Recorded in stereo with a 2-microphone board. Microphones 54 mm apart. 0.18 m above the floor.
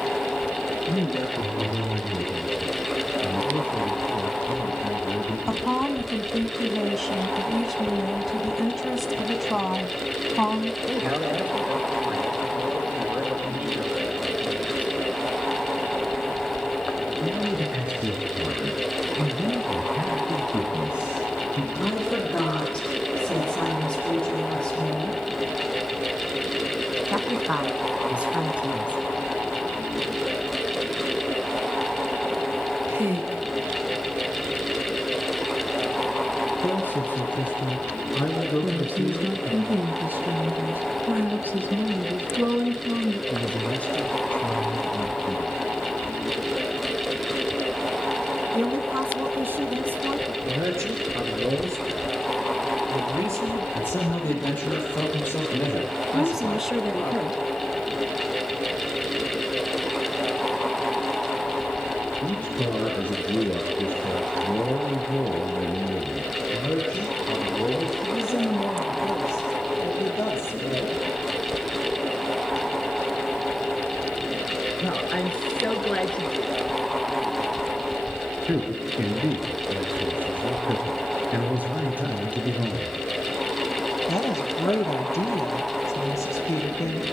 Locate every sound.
0.9 s a man speaking: 45° left (ahead or behind), 4 m; by 5.4 s 25° left (ahead or behind), 6 m
5.5 s a woman speaking: centre (ahead or behind), 1.3 m
10.9 s a man speaking: 35° right (ahead or behind), 8 m
17.2 s a man speaking: 20° right (ahead or behind), 3.5 m
21.7 s a woman speaking: 15° left (ahead or behind), 8.5 m
27.1 s a woman speaking: 25° right (ahead or behind), 1.8 m
32.9 s a woman speaking: 50° right (ahead or behind), 3 m
36.6 s a man speaking: 40° left (ahead or behind), 2.5 m
38.6 s a woman speaking: 40° right (ahead or behind), 2 m
43.3 s a man speaking: 30° left (ahead or behind), 1.9 m
48.5 s a woman speaking: 45° right (ahead or behind), 1.5 m
50.4 s a man speaking: 65° right (ahead or behind), 4 m
53.7 s a man speaking: 40° left (ahead or behind), 5.5 m
56.1 s a woman speaking: 10° right (ahead or behind), 1.4 m
62.2 s a man speaking: 30° left (ahead or behind), 3 m
66.5 s a man speaking: 20° left (ahead or behind), 4.5 m
68.0 s a woman speaking: 55° left (ahead or behind), 5.5 m
74.8 s a woman speaking: 25° left (ahead or behind), 2.5 m
78.5 s a man speaking: 35° right (ahead or behind), 3 m
84.1 s a woman speaking: 70° left (ahead or behind), 5 m